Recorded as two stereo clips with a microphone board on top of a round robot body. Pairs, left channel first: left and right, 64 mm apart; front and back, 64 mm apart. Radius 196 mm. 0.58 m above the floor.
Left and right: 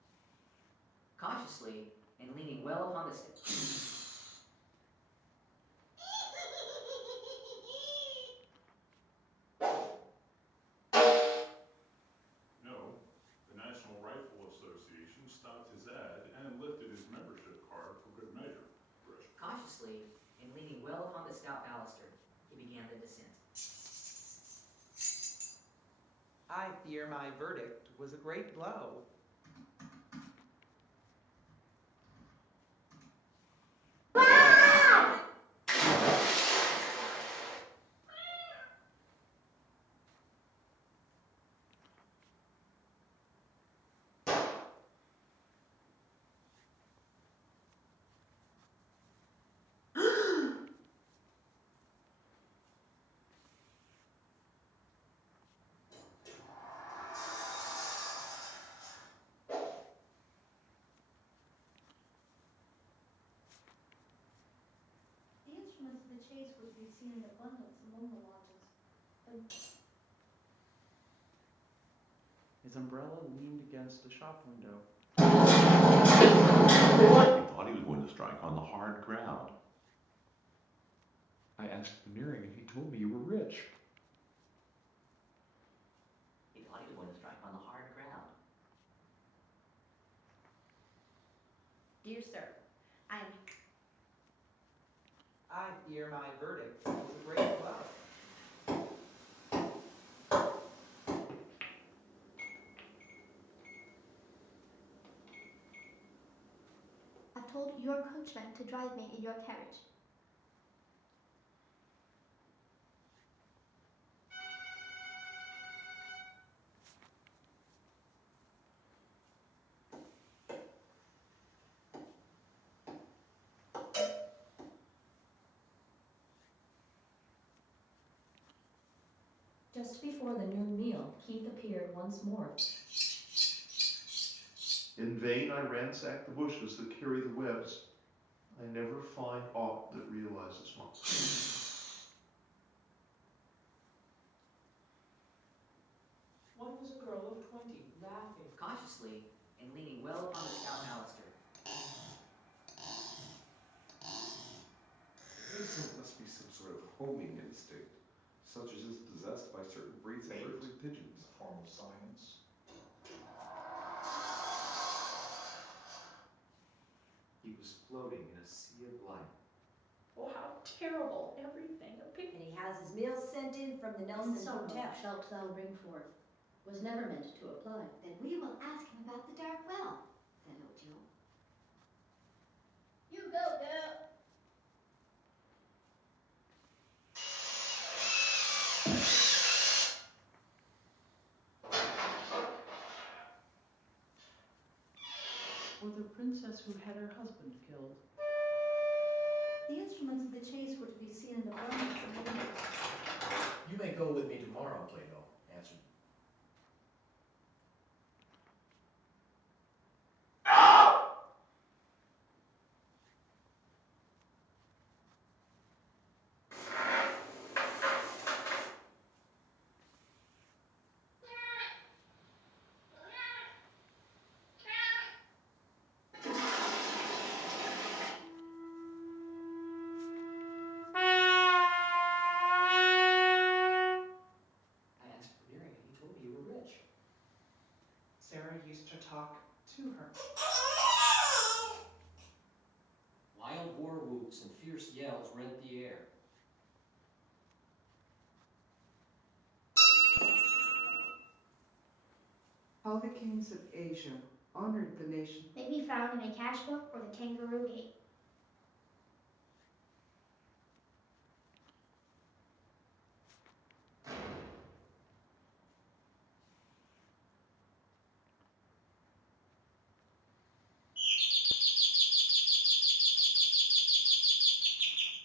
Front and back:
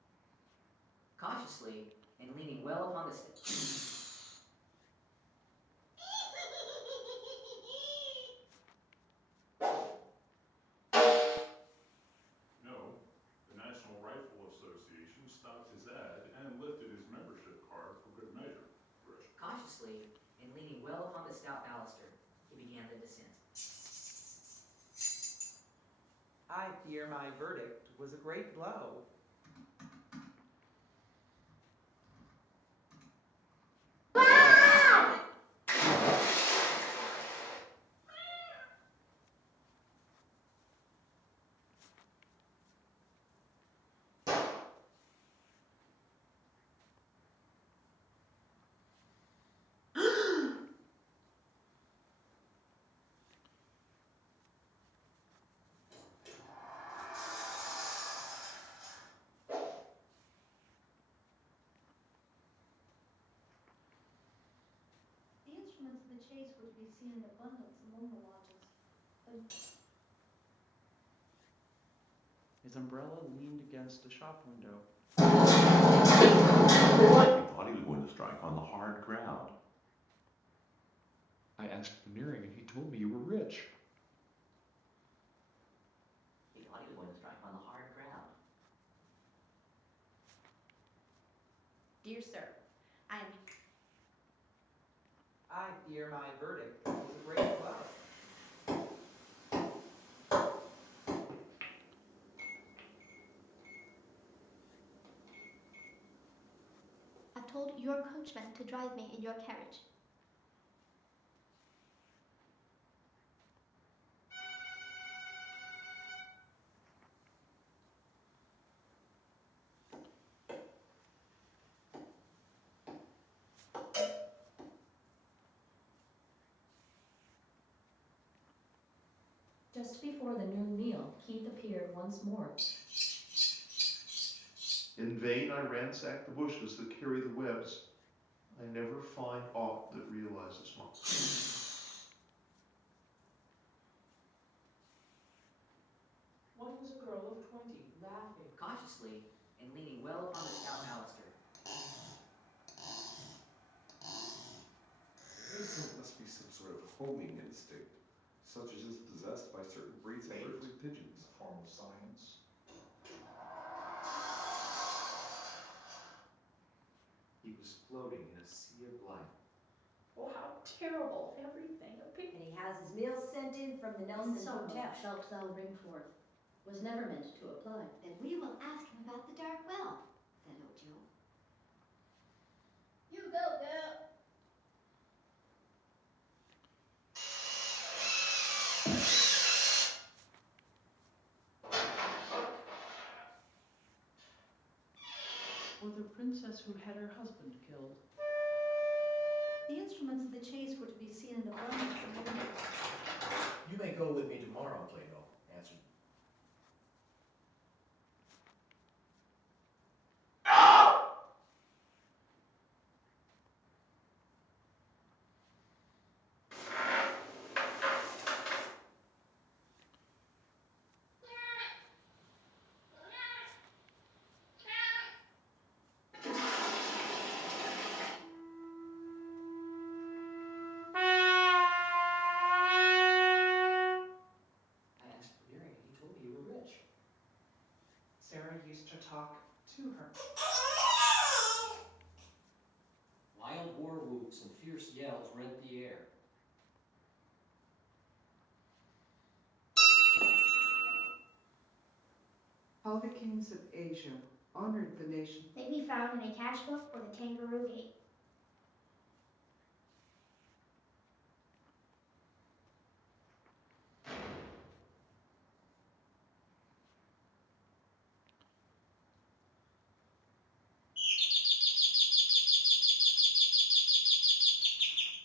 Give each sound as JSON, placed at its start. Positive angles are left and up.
{"t": 1.2, "sound": "a man speaking", "azimuth_deg": 150, "distance_m": 1.1}
{"t": 3.4, "sound": "laughter", "azimuth_deg": -75, "distance_m": 0.8}
{"t": 6.0, "sound": "laughter", "azimuth_deg": -120, "distance_m": 1.8}
{"t": 9.6, "sound": "a whoosh", "azimuth_deg": -145, "distance_m": 1.0}
{"t": 10.9, "sound": "a snare drum", "azimuth_deg": 65, "distance_m": 0.7}
{"t": 12.6, "sound": "a man speaking", "azimuth_deg": -130, "distance_m": 1.8}
{"t": 19.4, "sound": "a man speaking", "azimuth_deg": -130, "distance_m": 1.6}
{"t": 23.6, "sound": "keys jangling", "azimuth_deg": -30, "distance_m": 0.9}
{"t": 26.5, "sound": "a woman speaking", "azimuth_deg": -165, "distance_m": 0.6}
{"t": 29.4, "sound": "typing on a keyboard", "azimuth_deg": -105, "distance_m": 1.9}
{"t": 34.1, "sound": "a scream", "azimuth_deg": -75, "distance_m": 1.1}
{"t": 35.7, "sound": "a splash", "azimuth_deg": 10, "distance_m": 0.9}
{"t": 38.1, "sound": "a cat meowing", "azimuth_deg": 80, "distance_m": 0.7}
{"t": 44.3, "sound": "a gunshot", "azimuth_deg": 170, "distance_m": 0.7}
{"t": 50.0, "sound": "breathing", "azimuth_deg": 100, "distance_m": 0.5}
{"t": 55.9, "sound": "a sliding door", "azimuth_deg": 95, "distance_m": 0.9}
{"t": 59.5, "sound": "a whoosh", "azimuth_deg": 140, "distance_m": 1.2}
{"t": 65.5, "sound": "a woman speaking", "azimuth_deg": 80, "distance_m": 1.3}
{"t": 69.5, "sound": "a dropped coin", "azimuth_deg": -130, "distance_m": 1.5}
{"t": 72.6, "sound": "a woman speaking", "azimuth_deg": -70, "distance_m": 0.6}
{"t": 75.2, "sound": "hammering", "azimuth_deg": 25, "distance_m": 0.8}
{"t": 77.3, "sound": "a man speaking", "azimuth_deg": -20, "distance_m": 0.6}
{"t": 81.6, "sound": "a man speaking", "azimuth_deg": 80, "distance_m": 0.6}
{"t": 86.5, "sound": "a man speaking", "azimuth_deg": 175, "distance_m": 1.3}
{"t": 92.0, "sound": "a woman speaking", "azimuth_deg": 110, "distance_m": 0.7}
{"t": 93.5, "sound": "a finger snap", "azimuth_deg": -10, "distance_m": 0.7}
{"t": 95.5, "sound": "a woman speaking", "azimuth_deg": -120, "distance_m": 1.8}
{"t": 96.8, "sound": "tapping", "azimuth_deg": 35, "distance_m": 0.6}
{"t": 101.3, "sound": "a microwave", "azimuth_deg": 160, "distance_m": 0.6}
{"t": 107.3, "sound": "a woman speaking", "azimuth_deg": 90, "distance_m": 0.6}
{"t": 114.3, "sound": "a violin", "azimuth_deg": -30, "distance_m": 1.5}
{"t": 119.9, "sound": "tapping", "azimuth_deg": -120, "distance_m": 1.2}
{"t": 123.9, "sound": "a cowbell", "azimuth_deg": -120, "distance_m": 1.5}
{"t": 129.7, "sound": "a woman speaking", "azimuth_deg": 40, "distance_m": 0.9}
{"t": 132.6, "sound": "scissors", "azimuth_deg": 40, "distance_m": 1.3}
{"t": 135.0, "sound": "a man speaking", "azimuth_deg": -65, "distance_m": 1.1}
{"t": 140.9, "sound": "laughter", "azimuth_deg": 175, "distance_m": 1.7}
{"t": 146.6, "sound": "a woman speaking", "azimuth_deg": -170, "distance_m": 1.7}
{"t": 148.6, "sound": "a man speaking", "azimuth_deg": -40, "distance_m": 1.2}
{"t": 150.3, "sound": "cutlery clinking", "azimuth_deg": 20, "distance_m": 0.6}
{"t": 155.5, "sound": "a man speaking", "azimuth_deg": -150, "distance_m": 1.1}
{"t": 160.3, "sound": "a man speaking", "azimuth_deg": -175, "distance_m": 1.5}
{"t": 162.7, "sound": "a sliding door", "azimuth_deg": -110, "distance_m": 1.5}
{"t": 167.4, "sound": "a man speaking", "azimuth_deg": -40, "distance_m": 1.0}
{"t": 170.2, "sound": "a woman speaking", "azimuth_deg": 180, "distance_m": 0.9}
{"t": 172.3, "sound": "a woman speaking", "azimuth_deg": 0, "distance_m": 0.9}
{"t": 174.1, "sound": "a woman speaking", "azimuth_deg": -45, "distance_m": 1.3}
{"t": 178.0, "sound": "a woman speaking", "azimuth_deg": -105, "distance_m": 1.2}
{"t": 183.1, "sound": "a child speaking", "azimuth_deg": 155, "distance_m": 1.1}
{"t": 187.2, "sound": "a drill", "azimuth_deg": -140, "distance_m": 1.4}
{"t": 188.8, "sound": "knocking", "azimuth_deg": 0, "distance_m": 0.6}
{"t": 191.6, "sound": "a squeak", "azimuth_deg": -80, "distance_m": 1.2}
{"t": 195.8, "sound": "a woman speaking", "azimuth_deg": -60, "distance_m": 0.7}
{"t": 198.2, "sound": "a flute", "azimuth_deg": -130, "distance_m": 1.6}
{"t": 199.7, "sound": "a woman speaking", "azimuth_deg": 95, "distance_m": 0.8}
{"t": 201.5, "sound": "crumpling", "azimuth_deg": 175, "distance_m": 1.5}
{"t": 203.7, "sound": "a man speaking", "azimuth_deg": 180, "distance_m": 1.8}
{"t": 210.4, "sound": "a scream", "azimuth_deg": 100, "distance_m": 0.9}
{"t": 216.5, "sound": "a crack", "azimuth_deg": 75, "distance_m": 1.2}
{"t": 221.2, "sound": "a cat meowing", "azimuth_deg": -165, "distance_m": 1.1}
{"t": 226.1, "sound": "a toilet flushing", "azimuth_deg": -80, "distance_m": 1.0}
{"t": 228.2, "sound": "a flute", "azimuth_deg": 30, "distance_m": 0.5}
{"t": 230.9, "sound": "a trumpet", "azimuth_deg": 135, "distance_m": 0.5}
{"t": 235.0, "sound": "a man speaking", "azimuth_deg": -115, "distance_m": 1.5}
{"t": 238.2, "sound": "a woman speaking", "azimuth_deg": -120, "distance_m": 1.8}
{"t": 240.1, "sound": "a baby crying", "azimuth_deg": -95, "distance_m": 1.3}
{"t": 243.3, "sound": "a man speaking", "azimuth_deg": 5, "distance_m": 1.3}
{"t": 249.8, "sound": "a bell", "azimuth_deg": 75, "distance_m": 0.9}
{"t": 252.8, "sound": "a woman speaking", "azimuth_deg": -120, "distance_m": 1.1}
{"t": 255.6, "sound": "a man speaking", "azimuth_deg": 15, "distance_m": 1.1}
{"t": 264.0, "sound": "an explosion", "azimuth_deg": -85, "distance_m": 0.7}
{"t": 271.0, "sound": "a doorbell", "azimuth_deg": -125, "distance_m": 1.3}